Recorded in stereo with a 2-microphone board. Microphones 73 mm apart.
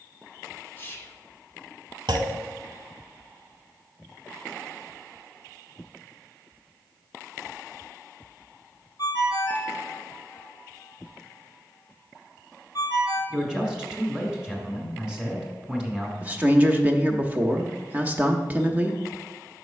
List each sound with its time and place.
0.8 s whispering: 30° left (ahead or behind), 0.9 m
2.1 s a clunk: 85° right, 0.7 m
9.0 s a ringtone: 55° left (ahead or behind), 1.8 m
13.3 s a man speaking: 10° right (ahead or behind), 1.2 m
16.2 s a man speaking: 25° right (ahead or behind), 0.7 m